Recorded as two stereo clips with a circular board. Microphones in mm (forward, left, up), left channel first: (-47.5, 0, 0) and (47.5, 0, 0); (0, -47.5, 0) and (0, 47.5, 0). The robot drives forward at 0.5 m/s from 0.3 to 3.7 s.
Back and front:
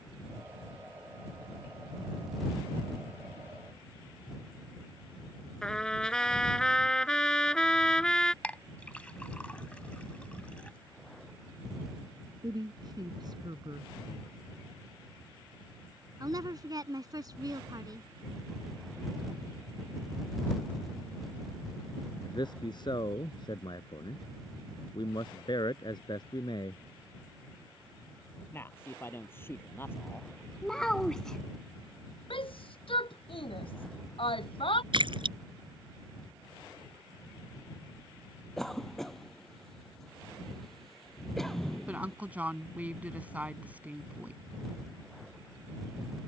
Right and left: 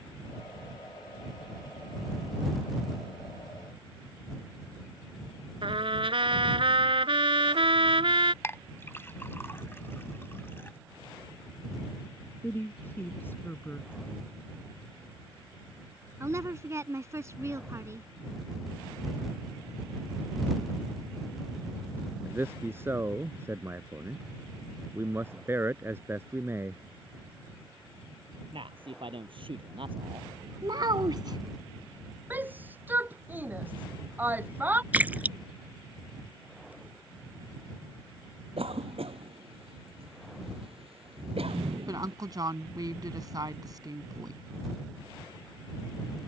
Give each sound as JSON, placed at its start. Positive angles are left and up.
{"t": 5.6, "sound": "a trumpet", "azimuth_deg": 100}
{"t": 8.4, "sound": "a clink", "azimuth_deg": -120}
{"t": 12.4, "sound": "a woman speaking", "azimuth_deg": -25}
{"t": 16.2, "sound": "a woman speaking", "azimuth_deg": 35}
{"t": 22.2, "sound": "a man speaking", "azimuth_deg": 155}
{"t": 28.5, "sound": "a man speaking", "azimuth_deg": 115}
{"t": 30.6, "sound": "a child speaking", "azimuth_deg": 100}
{"t": 32.3, "sound": "a shout", "azimuth_deg": 160}
{"t": 34.9, "sound": "a splash", "azimuth_deg": 15}
{"t": 38.6, "sound": "a cough", "azimuth_deg": 95}
{"t": 41.9, "sound": "a woman speaking", "azimuth_deg": 70}